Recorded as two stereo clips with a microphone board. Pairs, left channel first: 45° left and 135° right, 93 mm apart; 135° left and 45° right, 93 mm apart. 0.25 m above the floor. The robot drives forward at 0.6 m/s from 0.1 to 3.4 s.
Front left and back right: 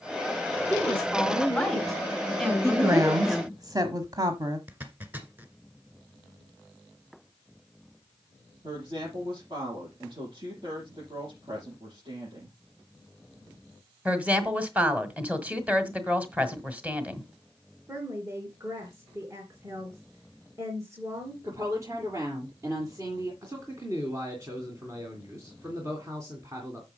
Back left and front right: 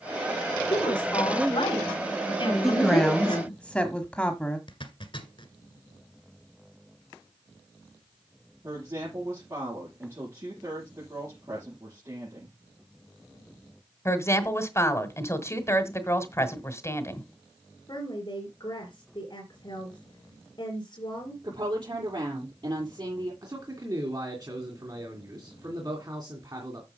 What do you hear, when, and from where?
0.7 s a woman speaking: 120° left, 3 m; by 3.6 s 145° left, 4 m
2.6 s a woman speaking: 130° right, 1.0 m; by 4.6 s 150° right, 1.2 m
4.7 s a zipper: 155° left, 1.6 m
8.6 s a woman speaking: 100° right, 6 m
14.1 s a woman speaking: 165° left, 1.6 m
17.9 s a woman speaking: 175° left, 3.5 m
21.4 s a woman speaking: 80° right, 6.5 m
23.4 s a man speaking: 85° right, 2.5 m